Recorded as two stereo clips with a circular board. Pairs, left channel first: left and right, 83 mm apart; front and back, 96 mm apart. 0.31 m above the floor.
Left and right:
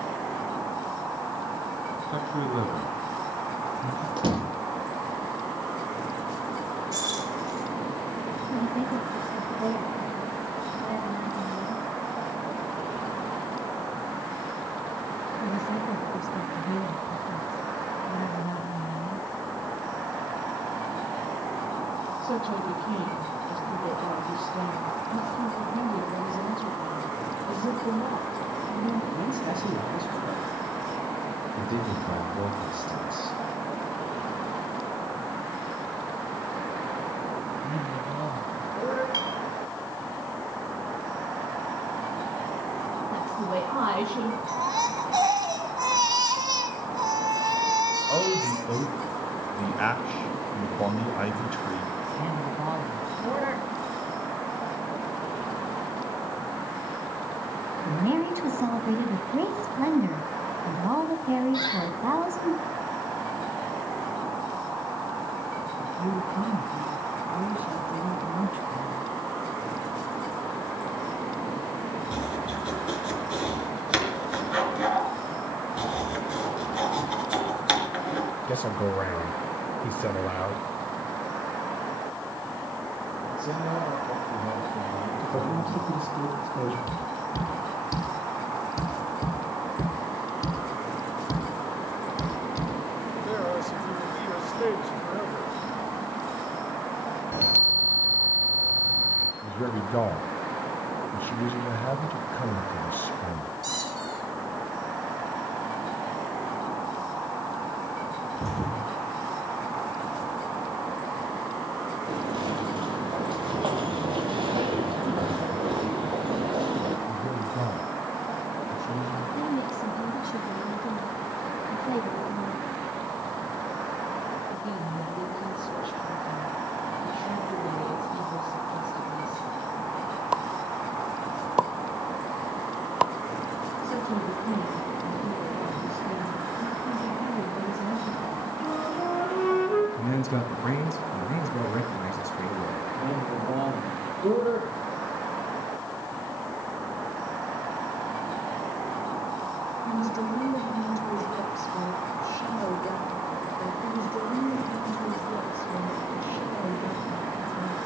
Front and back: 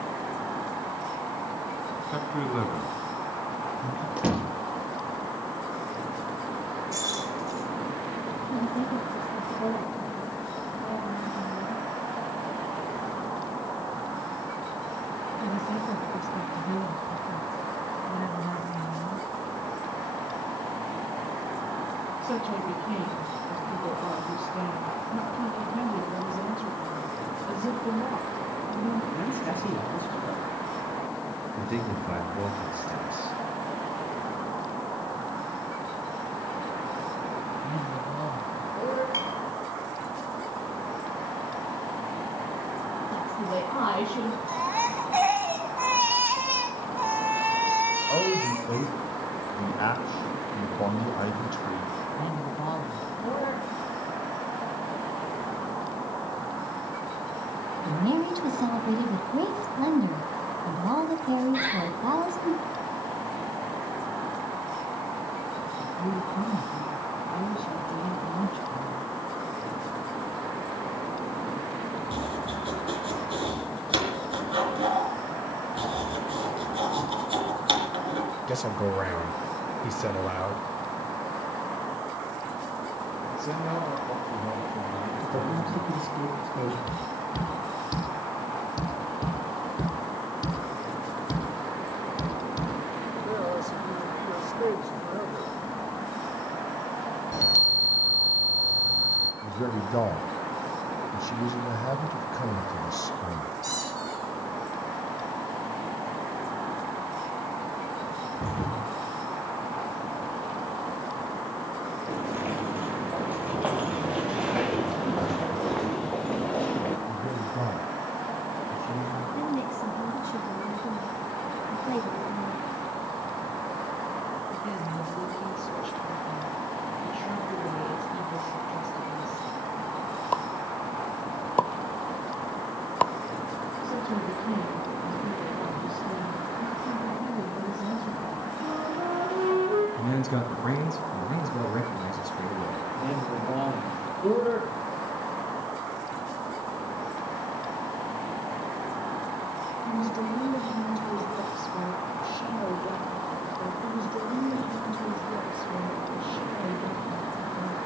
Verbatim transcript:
Sector eleven. Such will be paid as people ought to stand, not comprehending what is answered them, as if the walk, whence does he always go? The dignified walking steps. Order. That's the way I should. Oh, the oak, the ash, and the bonny ivy tree. And the bottom. Order. The marriage was celebrated with great splendor, and all the fairies for a thousand. If you'd come with me, I wish I'd been eating lunch by now. Guess I'll go round, he said aloud. Perhaps he could escape exposure. There as if he will be our slaves forever. It was very dark, and she was in the habit of coming to this spring. Dark, and she was in. Then mix some powdered sugar with a little milk and flavor with vanilla. Again, the blinking switch caught him, and he shrugged away its evil suggestiveness. Such may be king, as people are who stand, not comprehending what is answered them. The man's got the brains, and he may as well recognize it straight away. And the bottom. Order! He was drawing the hand to his lips when a shadow darkened behind. He was drawing the hand to his lips when a shadow darkened behind.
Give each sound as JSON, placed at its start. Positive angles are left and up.
{"t": 2.1, "sound": "a man speaking", "azimuth_deg": -70, "distance_m": 3.0}
{"t": 4.2, "sound": "a door slam", "azimuth_deg": -105, "distance_m": 5.0}
{"t": 6.9, "sound": "keys jangling", "azimuth_deg": -130, "distance_m": 5.5}
{"t": 8.5, "sound": "a woman speaking", "azimuth_deg": -35, "distance_m": 5.0}
{"t": 15.4, "sound": "a woman speaking", "azimuth_deg": 50, "distance_m": 1.8}
{"t": 22.2, "sound": "a woman speaking", "azimuth_deg": -105, "distance_m": 9.0}
{"t": 29.1, "sound": "a man speaking", "azimuth_deg": -70, "distance_m": 5.0}
{"t": 31.6, "sound": "a man speaking", "azimuth_deg": -105, "distance_m": 5.5}
{"t": 37.6, "sound": "a man speaking", "azimuth_deg": 0, "distance_m": 4.0}
{"t": 39.1, "sound": "a clink", "azimuth_deg": -125, "distance_m": 1.8}
{"t": 43.1, "sound": "a woman speaking", "azimuth_deg": -40, "distance_m": 4.5}
{"t": 44.5, "sound": "a baby crying", "azimuth_deg": -115, "distance_m": 2.0}
{"t": 48.1, "sound": "a man speaking", "azimuth_deg": 15, "distance_m": 1.9}
{"t": 52.2, "sound": "a man speaking", "azimuth_deg": -25, "distance_m": 1.9}
{"t": 57.9, "sound": "a woman speaking", "azimuth_deg": -145, "distance_m": 2.0}
{"t": 61.5, "sound": "a bird", "azimuth_deg": 110, "distance_m": 2.5}
{"t": 65.8, "sound": "a woman speaking", "azimuth_deg": -25, "distance_m": 3.5}
{"t": 72.1, "sound": "chopping", "azimuth_deg": -165, "distance_m": 5.0}
{"t": 78.5, "sound": "a man speaking", "azimuth_deg": 90, "distance_m": 1.4}
{"t": 83.2, "sound": "a man speaking", "azimuth_deg": -100, "distance_m": 6.5}
{"t": 85.2, "sound": "a man speaking", "azimuth_deg": -170, "distance_m": 8.0}
{"t": 86.9, "sound": "tapping", "azimuth_deg": 40, "distance_m": 5.0}
{"t": 93.2, "sound": "a man speaking", "azimuth_deg": 180, "distance_m": 1.2}
{"t": 97.3, "sound": "a chime", "azimuth_deg": -40, "distance_m": 0.8}
{"t": 99.4, "sound": "a man speaking", "azimuth_deg": 30, "distance_m": 1.8}
{"t": 103.6, "sound": "a squeak", "azimuth_deg": -130, "distance_m": 8.0}
{"t": 108.3, "sound": "a thud", "azimuth_deg": 0, "distance_m": 3.0}
{"t": 112.1, "sound": "footsteps", "azimuth_deg": -115, "distance_m": 4.5}
{"t": 117.1, "sound": "a man speaking", "azimuth_deg": -120, "distance_m": 2.0}
{"t": 119.3, "sound": "a woman speaking", "azimuth_deg": 45, "distance_m": 4.0}
{"t": 124.5, "sound": "a woman speaking", "azimuth_deg": -85, "distance_m": 4.5}
{"t": 130.3, "sound": "a pop", "azimuth_deg": -45, "distance_m": 0.8}
{"t": 133.8, "sound": "a woman speaking", "azimuth_deg": -145, "distance_m": 4.0}
{"t": 138.6, "sound": "a flute", "azimuth_deg": 165, "distance_m": 4.5}
{"t": 140.0, "sound": "a man speaking", "azimuth_deg": 40, "distance_m": 3.5}
{"t": 143.0, "sound": "a man speaking", "azimuth_deg": -85, "distance_m": 8.0}
{"t": 149.8, "sound": "a woman speaking", "azimuth_deg": 40, "distance_m": 5.0}
{"t": 153.8, "sound": "a woman speaking", "azimuth_deg": -155, "distance_m": 5.0}